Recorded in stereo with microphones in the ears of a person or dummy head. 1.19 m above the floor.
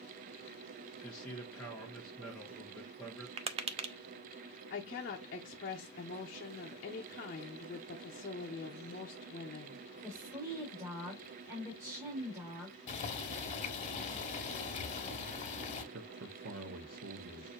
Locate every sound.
1.0 s a man speaking: 5° left (ahead or behind), 1.1 m
3.4 s tapping: 35° right (ahead or behind), 0.6 m
4.7 s a woman speaking: 40° left (ahead or behind), 0.7 m
10.0 s a woman speaking: 15° right (ahead or behind), 1.6 m
12.9 s boiling: 40° left (ahead or behind), 1.7 m
15.9 s a man speaking: 60° right (ahead or behind), 0.8 m